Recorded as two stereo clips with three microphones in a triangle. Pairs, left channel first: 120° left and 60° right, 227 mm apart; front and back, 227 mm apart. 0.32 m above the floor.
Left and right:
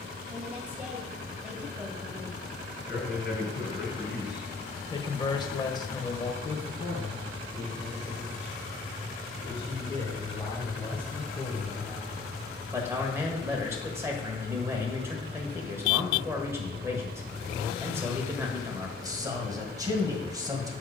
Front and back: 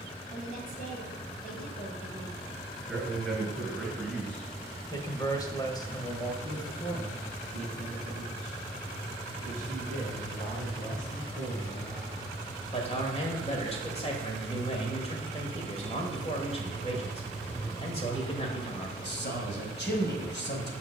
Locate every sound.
0.3 s a woman speaking: 20° left, 1.8 m
2.9 s a man speaking: 80° left, 3.5 m
4.9 s a man speaking: 60° left, 1.1 m
6.4 s a man speaking: 55° left, 3 m
12.7 s a man speaking: 5° left, 1.5 m
19.0 s a man speaking: 10° left, 1.7 m